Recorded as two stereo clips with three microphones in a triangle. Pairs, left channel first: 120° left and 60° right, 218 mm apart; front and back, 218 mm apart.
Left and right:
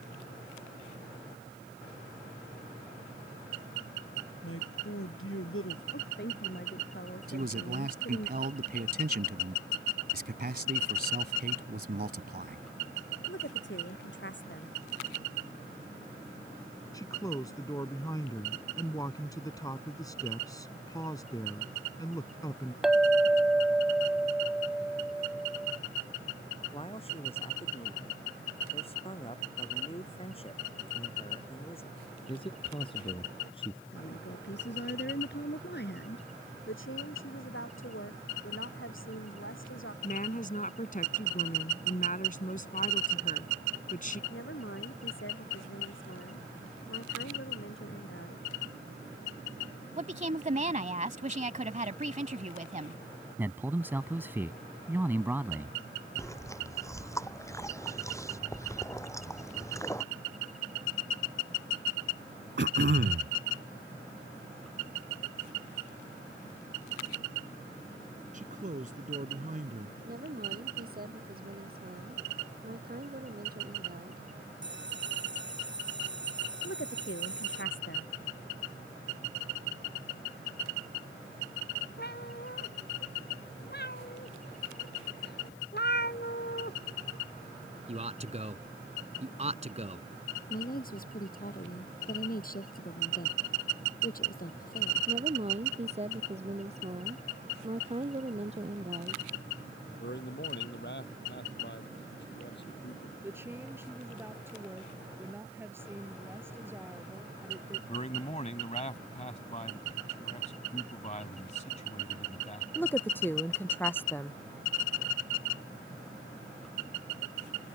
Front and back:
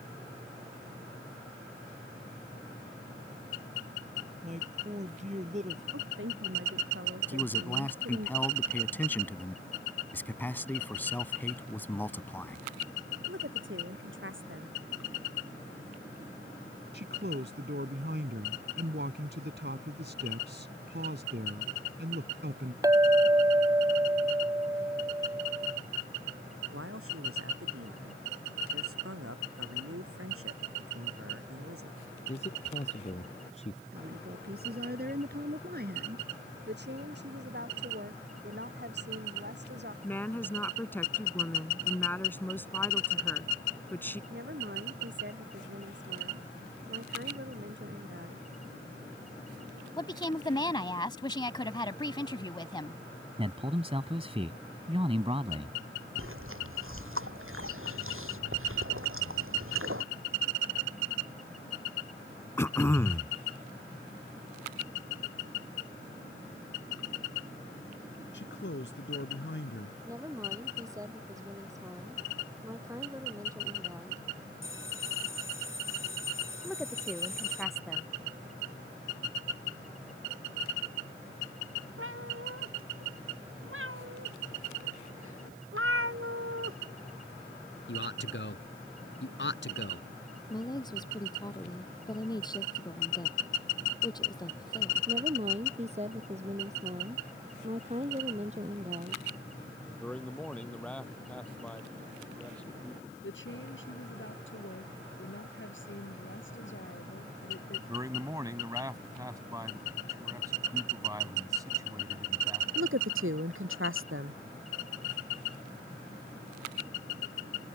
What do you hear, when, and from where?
4.4 s a man speaking: 125° left
5.9 s a woman speaking: 155° left
7.3 s a man speaking: 80° right
13.3 s a woman speaking: 155° left
16.9 s a man speaking: 170° right
22.8 s a clink: 145° right
26.7 s a man speaking: 175° right
32.3 s a man speaking: 55° left
33.9 s a woman speaking: 145° left
36.7 s a woman speaking: 145° left
40.0 s a woman speaking: 80° left
44.3 s a woman speaking: 145° left
50.0 s a woman speaking: 55° right
53.4 s a man speaking: 135° right
56.2 s chewing: 165° right
62.6 s throat clearing: 75° right
68.3 s a man speaking: 10° right
70.0 s a woman speaking: 105° right
74.6 s a bell: 20° right
76.6 s a woman speaking: 90° left
82.0 s a cat meowing: 160° left
87.9 s a man speaking: 5° right
90.5 s a woman speaking: 70° left
95.1 s a woman speaking: 120° right
100.0 s a man speaking: 85° left
103.2 s a woman speaking: 20° left
107.9 s a man speaking: 125° left
112.8 s a woman speaking: 160° right